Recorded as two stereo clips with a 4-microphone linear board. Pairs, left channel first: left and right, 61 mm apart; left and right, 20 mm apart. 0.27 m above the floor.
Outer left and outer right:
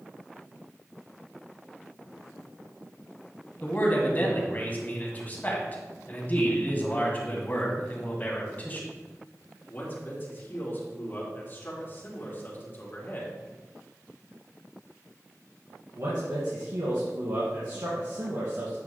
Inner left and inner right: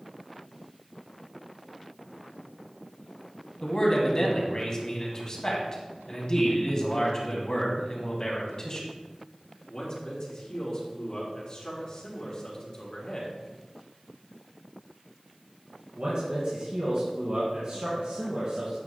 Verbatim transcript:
The word evidently raised me in its respect, and indeed it is a large good word and will bear repetition. Once Betsy's heels flew up and struck a similar substance overhead. Once Betsy's heels flew up and struck a similar substance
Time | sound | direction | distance
3.6 | a man speaking | 30° left (ahead or behind) | 2 m
9.7 | a man speaking | 35° left (ahead or behind) | 3 m
15.9 | a man speaking | 70° right (ahead or behind) | 2.5 m